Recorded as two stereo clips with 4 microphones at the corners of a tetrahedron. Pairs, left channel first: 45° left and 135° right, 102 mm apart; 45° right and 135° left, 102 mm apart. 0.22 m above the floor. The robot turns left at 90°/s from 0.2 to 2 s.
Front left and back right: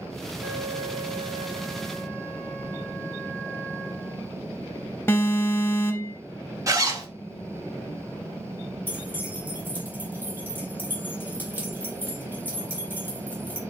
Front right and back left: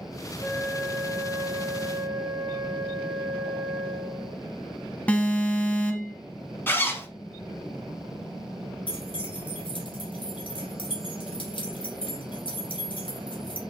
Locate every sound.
0.4 s a flute: 105° right, 1.8 m; by 4.4 s 115° left, 1.8 m
5.1 s an alarm: 10° left, 0.7 m
6.7 s a zipper: 100° right, 0.9 m
8.9 s keys jangling: 65° right, 2.5 m